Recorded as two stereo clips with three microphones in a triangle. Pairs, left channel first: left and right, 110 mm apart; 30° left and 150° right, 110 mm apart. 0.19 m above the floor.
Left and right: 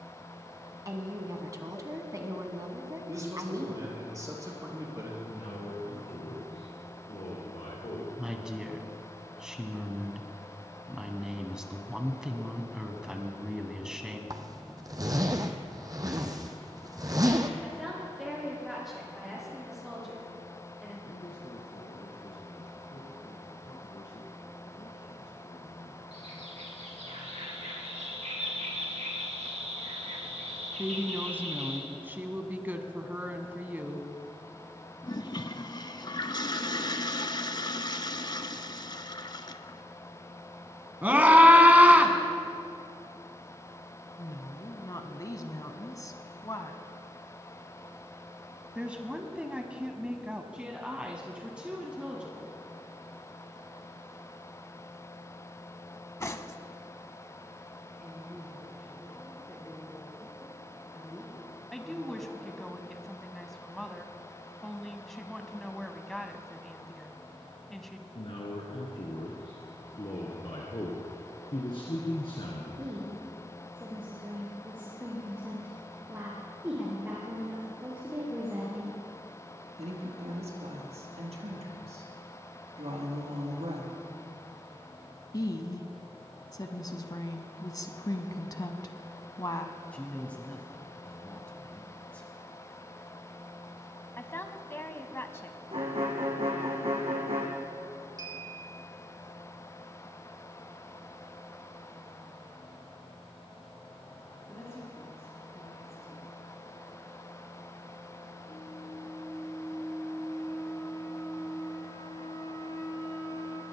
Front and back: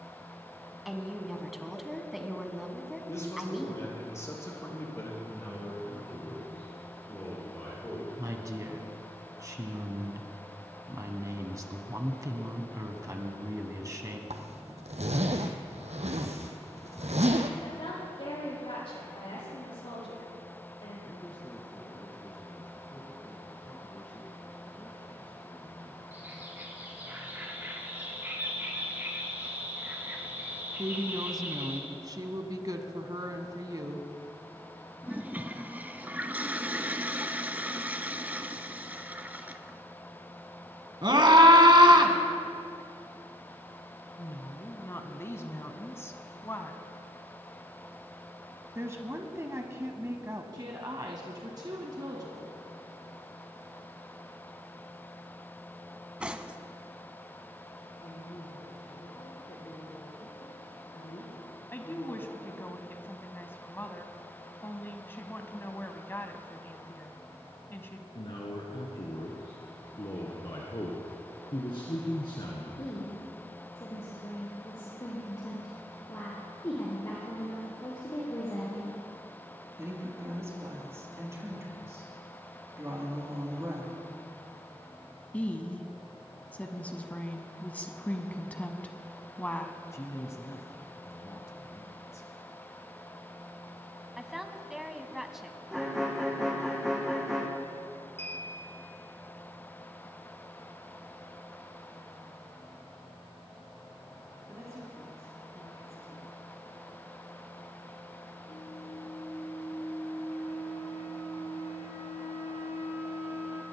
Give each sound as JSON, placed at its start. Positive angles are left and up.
{"t": 0.8, "sound": "a woman speaking", "azimuth_deg": -60, "distance_m": 1.6}
{"t": 3.1, "sound": "a man speaking", "azimuth_deg": -35, "distance_m": 4.5}
{"t": 5.2, "sound": "a man speaking", "azimuth_deg": 100, "distance_m": 6.5}
{"t": 8.2, "sound": "a woman speaking", "azimuth_deg": -170, "distance_m": 1.4}
{"t": 14.3, "sound": "a zipper", "azimuth_deg": -145, "distance_m": 1.3}
{"t": 17.6, "sound": "a woman speaking", "azimuth_deg": -5, "distance_m": 6.5}
{"t": 21.0, "sound": "a man speaking", "azimuth_deg": 100, "distance_m": 2.5}
{"t": 26.1, "sound": "a bird", "azimuth_deg": -80, "distance_m": 3.5}
{"t": 30.8, "sound": "a woman speaking", "azimuth_deg": -150, "distance_m": 1.2}
{"t": 35.0, "sound": "a toilet flushing", "azimuth_deg": 135, "distance_m": 0.7}
{"t": 41.0, "sound": "a scream", "azimuth_deg": -160, "distance_m": 1.8}
{"t": 44.2, "sound": "a woman speaking", "azimuth_deg": 75, "distance_m": 1.3}
{"t": 48.8, "sound": "a woman speaking", "azimuth_deg": -155, "distance_m": 1.1}
{"t": 50.5, "sound": "a woman speaking", "azimuth_deg": -165, "distance_m": 1.3}
{"t": 56.2, "sound": "cutlery clinking", "azimuth_deg": 135, "distance_m": 0.7}
{"t": 58.0, "sound": "a woman speaking", "azimuth_deg": -10, "distance_m": 3.0}
{"t": 61.7, "sound": "a woman speaking", "azimuth_deg": 5, "distance_m": 1.0}
{"t": 68.2, "sound": "a man speaking", "azimuth_deg": 65, "distance_m": 2.0}
{"t": 72.8, "sound": "a woman speaking", "azimuth_deg": -25, "distance_m": 3.0}
{"t": 79.8, "sound": "a woman speaking", "azimuth_deg": -85, "distance_m": 5.0}
{"t": 85.3, "sound": "a woman speaking", "azimuth_deg": 95, "distance_m": 1.1}
{"t": 89.9, "sound": "a man speaking", "azimuth_deg": 30, "distance_m": 1.2}
{"t": 94.2, "sound": "a woman speaking", "azimuth_deg": 125, "distance_m": 1.1}
{"t": 95.7, "sound": "a violin", "azimuth_deg": -60, "distance_m": 2.5}
{"t": 98.2, "sound": "a clink", "azimuth_deg": -40, "distance_m": 2.5}
{"t": 104.5, "sound": "a woman speaking", "azimuth_deg": 150, "distance_m": 4.5}
{"t": 108.5, "sound": "a flute", "azimuth_deg": 35, "distance_m": 1.7}